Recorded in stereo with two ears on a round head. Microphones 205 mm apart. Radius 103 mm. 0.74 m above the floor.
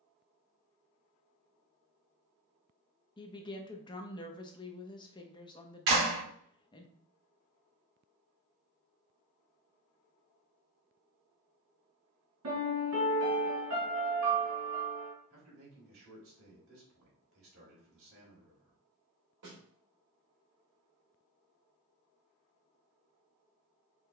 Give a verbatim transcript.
He began to drum nervously with his fingers on the desk and After making a short stay at this point, they started for the Salmon River.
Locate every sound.
3.2 s a woman speaking: 20° left (ahead or behind), 0.6 m
5.9 s a clap: 60° right (ahead or behind), 2 m
12.4 s a piano: 80° right, 2.5 m
15.3 s a man speaking: 65° right (ahead or behind), 2.5 m
19.4 s a snare drum: 70° right (ahead or behind), 2.5 m